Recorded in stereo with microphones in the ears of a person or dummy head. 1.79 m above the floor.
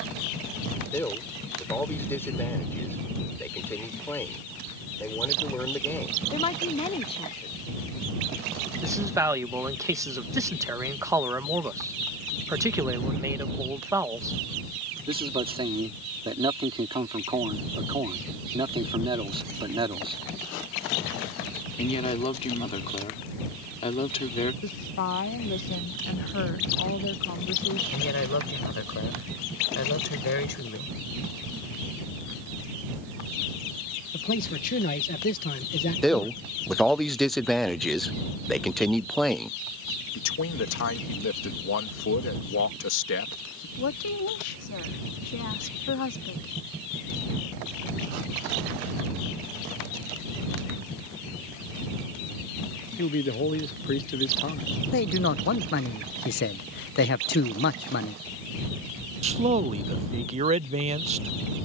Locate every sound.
0.9 s a man speaking: 10° left (ahead or behind)
6.3 s a woman speaking: 25° left (ahead or behind)
8.8 s a man speaking: 20° right (ahead or behind)
15.1 s a man speaking: 30° right (ahead or behind)
21.8 s a woman speaking: 30° left (ahead or behind)
24.6 s a woman speaking: 70° left (ahead or behind)
27.9 s a woman speaking: 60° left (ahead or behind)
34.1 s a man speaking: 50° left (ahead or behind)
36.0 s a man speaking: centre (ahead or behind)
40.1 s a man speaking: 65° left (ahead or behind)
43.8 s a woman speaking: 75° left (ahead or behind)
53.0 s a man speaking: 50° left (ahead or behind)
54.9 s a man speaking: 45° left (ahead or behind)
59.2 s a man speaking: 40° right (ahead or behind)